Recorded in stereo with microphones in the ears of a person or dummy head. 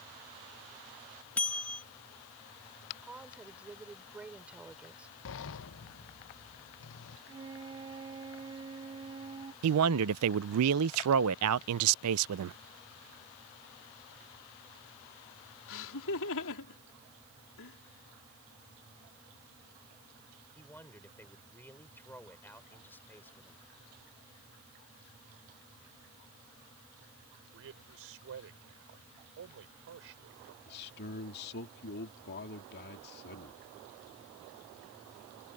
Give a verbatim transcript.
Hans had exhibited great intelligence. He wondered if they would really throw it out into space with him. He wondered if they would really throw it out into space with him. Riad was sweating, only partially. The stern, sulky old father died suddenly.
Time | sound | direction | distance
1.4 | a bell | 5° left (ahead or behind) | ?
3.0 | a woman speaking | 10° right (ahead or behind) | ?
5.2 | a sliding door | 65° left (ahead or behind) | ?
7.3 | a flute | 25° right (ahead or behind) | ?
9.6 | a man speaking | 75° right (ahead or behind) | ?
15.7 | laughter | 70° left (ahead or behind) | ?
20.6 | a man speaking | 10° left (ahead or behind) | ?
27.5 | a man speaking | 65° right (ahead or behind) | ?
30.7 | a man speaking | 55° left (ahead or behind) | ?